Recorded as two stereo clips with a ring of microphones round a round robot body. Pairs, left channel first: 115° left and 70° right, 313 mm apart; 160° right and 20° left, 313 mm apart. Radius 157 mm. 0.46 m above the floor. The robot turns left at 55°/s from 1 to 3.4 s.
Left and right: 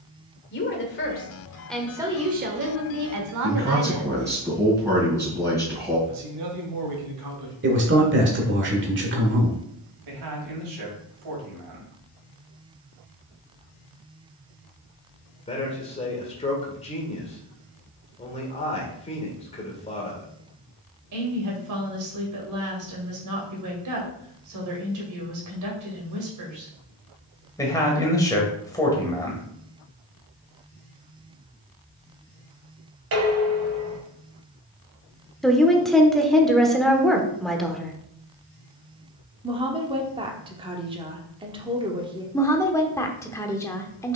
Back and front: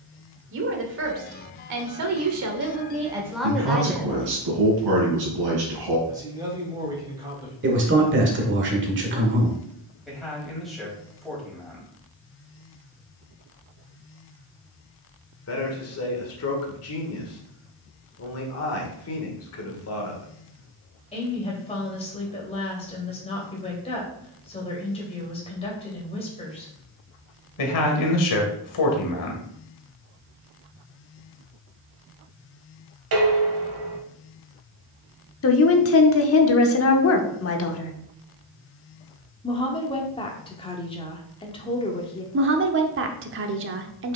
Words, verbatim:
You are the first, and so you shall live with me as long In as I live." consequence, the whole party was obliged to halt. I see nothing more we can accomplish. It was thought best that Washington should come home. It had in the ship forty men. Better to say a stroke of genius. Only I, Phoenix, could have thought of it. Amy had fallen asleep at last and must not be waked up, so their interview was conducted in whispers. It had in the ship forty men. So you intend to hinder us in our work, my daughter? Muhammad went back to Khadijah and told her what he had Muhammad went back to Khadijah and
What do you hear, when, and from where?
0.5 s a woman speaking: 65° left, 1.4 m; by 4.4 s 65° right, 1.4 m
3.4 s a man speaking: 10° left, 2.5 m
6.1 s a man speaking: 55° right, 3 m
7.6 s a man speaking: 20° right, 1.6 m
10.1 s a man speaking: 65° right, 3 m
15.5 s a man speaking: straight behind, 1.8 m
21.1 s a woman speaking: 90° right, 2.5 m
27.6 s a man speaking: 170° right, 1.9 m
33.1 s dishes clattering: 20° right, 2 m
35.4 s a woman speaking: 160° right, 1.0 m
39.4 s a woman speaking: 115° right, 1.1 m
42.3 s a woman speaking: 35° left, 0.9 m